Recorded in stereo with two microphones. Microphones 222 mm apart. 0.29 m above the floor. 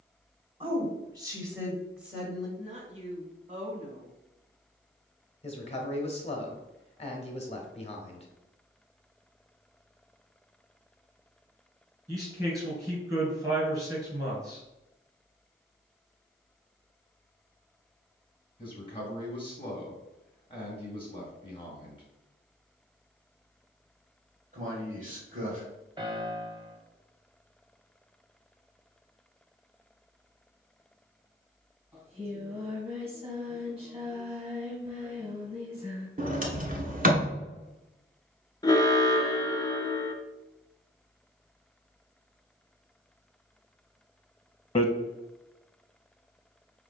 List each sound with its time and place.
0.6 s a woman speaking: 25° right (ahead or behind), 1.3 m; by 2.5 s centre (ahead or behind), 1.4 m
2.6 s a woman speaking: 30° right (ahead or behind), 1.3 m
5.4 s a man speaking: 30° left (ahead or behind), 1.0 m
12.1 s a man speaking: 15° right (ahead or behind), 2 m
18.6 s a man speaking: 25° left (ahead or behind), 1.1 m
24.5 s a man speaking: 35° right (ahead or behind), 1.3 m
26.0 s a piano: 20° right (ahead or behind), 0.9 m
31.9 s singing: 25° right (ahead or behind), 2 m
36.2 s a sliding door: 40° right (ahead or behind), 0.8 m
38.6 s an alarm: 15° left (ahead or behind), 0.5 m
44.8 s hammering: 30° left (ahead or behind), 0.6 m